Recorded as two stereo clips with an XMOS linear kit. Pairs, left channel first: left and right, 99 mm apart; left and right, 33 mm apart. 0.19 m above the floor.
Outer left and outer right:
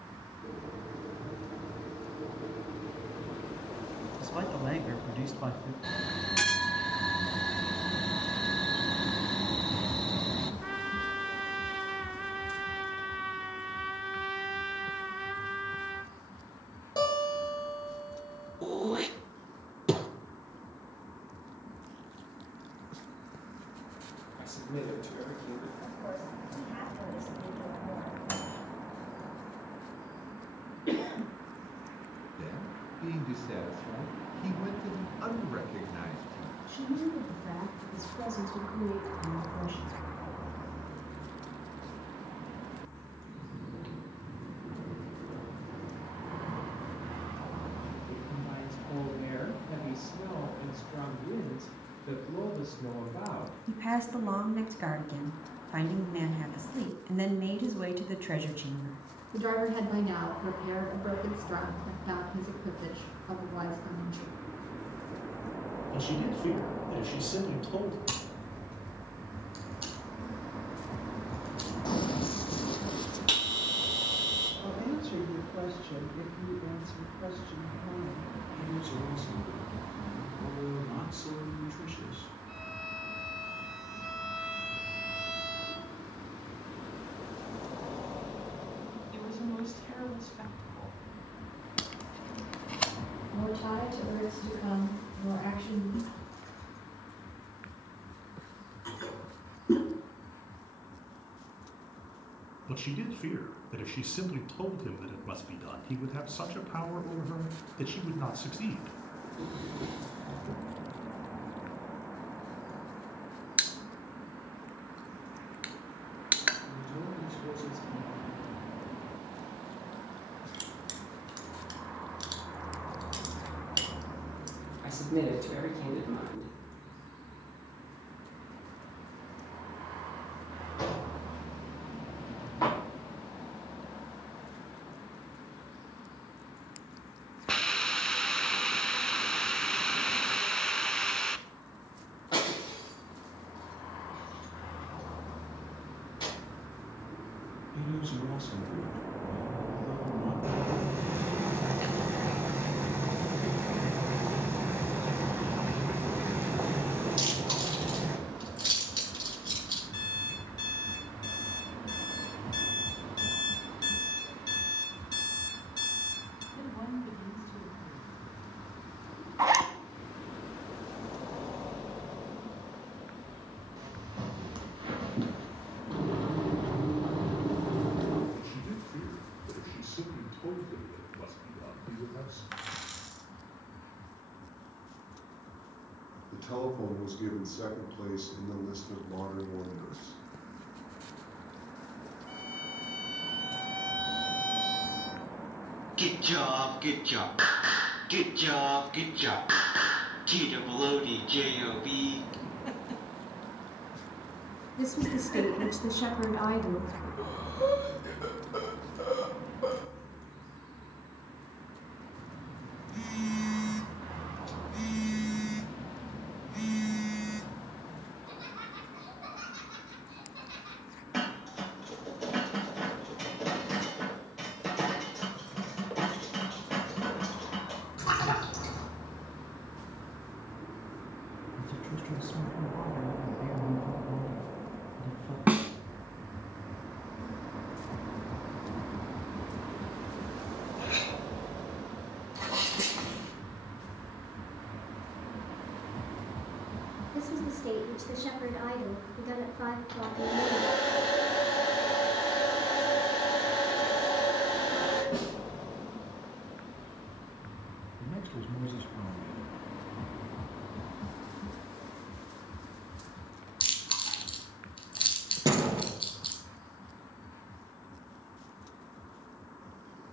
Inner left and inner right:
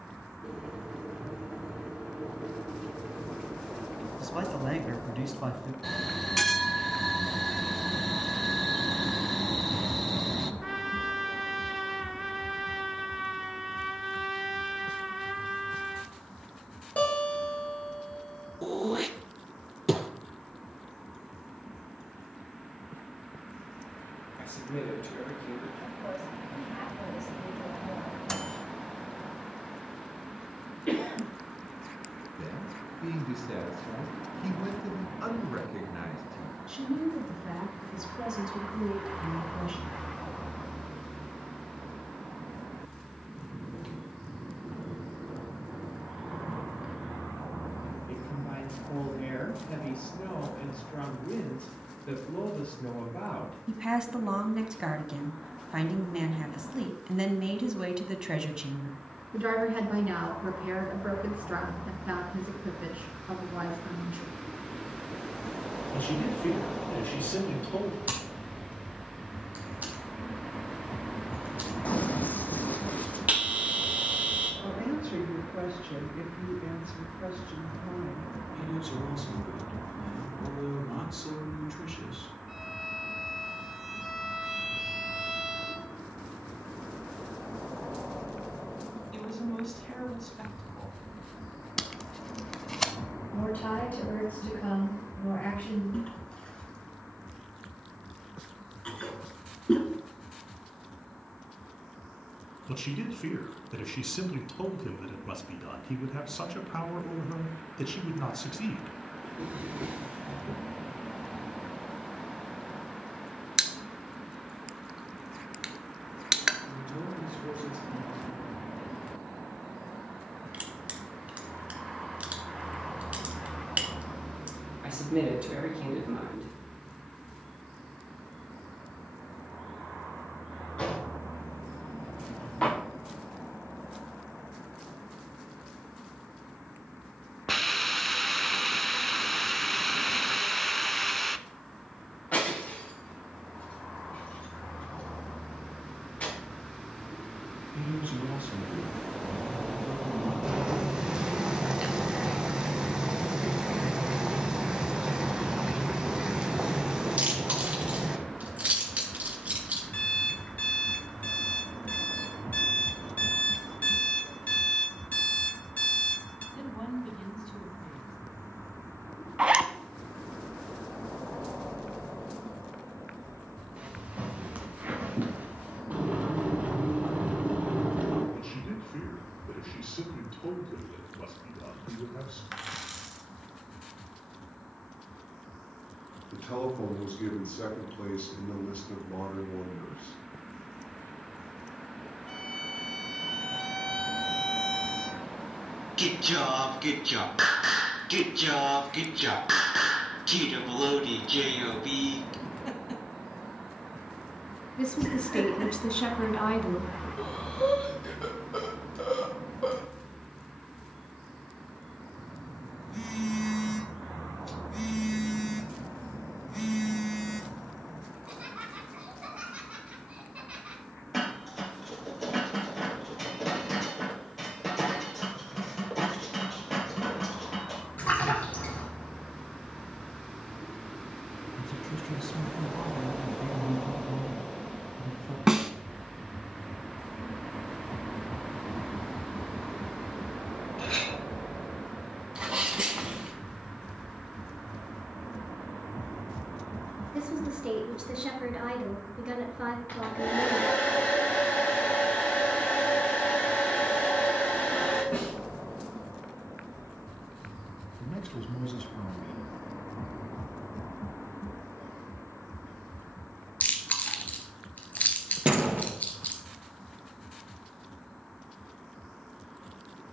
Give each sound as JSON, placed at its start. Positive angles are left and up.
{"t": 0.4, "sound": "boiling", "side_deg": -30, "distance_m": 4.0}
{"t": 4.2, "sound": "a man speaking", "side_deg": -10, "distance_m": 1.0}
{"t": 5.8, "sound": "a bell", "side_deg": 5, "distance_m": 0.7}
{"t": 10.6, "sound": "a trumpet", "side_deg": -5, "distance_m": 0.9}
{"t": 17.0, "sound": "a guitar", "side_deg": 50, "distance_m": 3.5}
{"t": 18.6, "sound": "throat clearing", "side_deg": -5, "distance_m": 0.8}
{"t": 24.4, "sound": "a man speaking", "side_deg": 70, "distance_m": 3.0}
{"t": 25.8, "sound": "a woman speaking", "side_deg": 10, "distance_m": 4.0}
{"t": 28.3, "sound": "a microwave", "side_deg": 20, "distance_m": 0.8}
{"t": 30.9, "sound": "a cough", "side_deg": 45, "distance_m": 5.5}
{"t": 32.4, "sound": "a man speaking", "side_deg": -5, "distance_m": 1.8}
{"t": 36.7, "sound": "a woman speaking", "side_deg": -25, "distance_m": 3.0}
{"t": 43.2, "sound": "snoring", "side_deg": -20, "distance_m": 2.5}
{"t": 48.1, "sound": "a woman speaking", "side_deg": 50, "distance_m": 5.0}
{"t": 53.7, "sound": "a woman speaking", "side_deg": -25, "distance_m": 1.1}
{"t": 59.3, "sound": "a woman speaking", "side_deg": -60, "distance_m": 2.5}
{"t": 65.9, "sound": "a man speaking", "side_deg": 75, "distance_m": 5.5}
{"t": 68.1, "sound": "scissors", "side_deg": -80, "distance_m": 2.0}
{"t": 71.8, "sound": "running footsteps", "side_deg": 50, "distance_m": 0.7}
{"t": 73.3, "sound": "a bell", "side_deg": -60, "distance_m": 3.0}
{"t": 74.6, "sound": "a woman speaking", "side_deg": -65, "distance_m": 3.5}
{"t": 78.5, "sound": "a man speaking", "side_deg": -15, "distance_m": 4.5}
{"t": 82.5, "sound": "a violin", "side_deg": -5, "distance_m": 1.6}
{"t": 89.1, "sound": "a woman speaking", "side_deg": 10, "distance_m": 1.3}
{"t": 91.8, "sound": "tape being pulled", "side_deg": 15, "distance_m": 0.6}
{"t": 93.3, "sound": "a woman speaking", "side_deg": 65, "distance_m": 5.5}
{"t": 95.9, "sound": "a toilet flushing", "side_deg": 35, "distance_m": 1.7}
{"t": 102.7, "sound": "a man speaking", "side_deg": 15, "distance_m": 1.5}
{"t": 109.2, "sound": "a drawer", "side_deg": -65, "distance_m": 1.9}
{"t": 113.6, "sound": "a pop", "side_deg": -15, "distance_m": 0.8}
{"t": 116.6, "sound": "a man speaking", "side_deg": -60, "distance_m": 3.5}
{"t": 120.5, "sound": "crushing", "side_deg": -50, "distance_m": 1.3}
{"t": 124.8, "sound": "a man speaking", "side_deg": -40, "distance_m": 3.0}
{"t": 130.8, "sound": "a drawer", "side_deg": 40, "distance_m": 3.5}
{"t": 137.5, "sound": "a hiss", "side_deg": 5, "distance_m": 0.5}
{"t": 142.3, "sound": "breaking glass", "side_deg": 55, "distance_m": 6.0}
{"t": 147.7, "sound": "a man speaking", "side_deg": -75, "distance_m": 4.0}
{"t": 150.4, "sound": "boiling", "side_deg": -25, "distance_m": 1.3}
{"t": 157.2, "sound": "chewing", "side_deg": -55, "distance_m": 3.0}
{"t": 159.9, "sound": "an alarm clock", "side_deg": 50, "distance_m": 1.9}
{"t": 166.5, "sound": "a woman speaking", "side_deg": 25, "distance_m": 1.4}
{"t": 169.4, "sound": "a zipper", "side_deg": -35, "distance_m": 0.7}
{"t": 173.8, "sound": "footsteps", "side_deg": -40, "distance_m": 2.5}
{"t": 175.9, "sound": "boiling", "side_deg": -65, "distance_m": 5.0}
{"t": 178.3, "sound": "a man speaking", "side_deg": 35, "distance_m": 6.0}
{"t": 182.5, "sound": "a dropped coin", "side_deg": 0, "distance_m": 1.3}
{"t": 186.3, "sound": "a man speaking", "side_deg": 55, "distance_m": 4.0}
{"t": 192.3, "sound": "a violin", "side_deg": 20, "distance_m": 1.6}
{"t": 196.0, "sound": "singing", "side_deg": -15, "distance_m": 1.3}
{"t": 202.4, "sound": "laughter", "side_deg": 10, "distance_m": 1.4}
{"t": 204.8, "sound": "a woman speaking", "side_deg": 35, "distance_m": 1.4}
{"t": 207.2, "sound": "breathing", "side_deg": 30, "distance_m": 1.9}
{"t": 212.2, "sound": "a phone buzzing", "side_deg": 5, "distance_m": 1.2}
{"t": 218.2, "sound": "laughter", "side_deg": -45, "distance_m": 2.5}
{"t": 221.1, "sound": "dishes clattering", "side_deg": 0, "distance_m": 3.0}
{"t": 228.0, "sound": "a splash", "side_deg": 70, "distance_m": 3.5}
{"t": 231.6, "sound": "a woman speaking", "side_deg": 15, "distance_m": 1.3}
{"t": 235.5, "sound": "a snare drum", "side_deg": -15, "distance_m": 1.0}
{"t": 240.8, "sound": "a clink", "side_deg": 30, "distance_m": 4.5}
{"t": 242.3, "sound": "a sneeze", "side_deg": -35, "distance_m": 1.9}
{"t": 247.1, "sound": "a woman speaking", "side_deg": -35, "distance_m": 2.5}
{"t": 249.9, "sound": "a hair dryer", "side_deg": 75, "distance_m": 5.0}
{"t": 255.1, "sound": "a snare drum", "side_deg": 55, "distance_m": 6.0}
{"t": 258.0, "sound": "a man speaking", "side_deg": 20, "distance_m": 1.2}
{"t": 263.6, "sound": "chewing", "side_deg": 65, "distance_m": 1.3}
{"t": 265.4, "sound": "a door slam", "side_deg": -45, "distance_m": 3.5}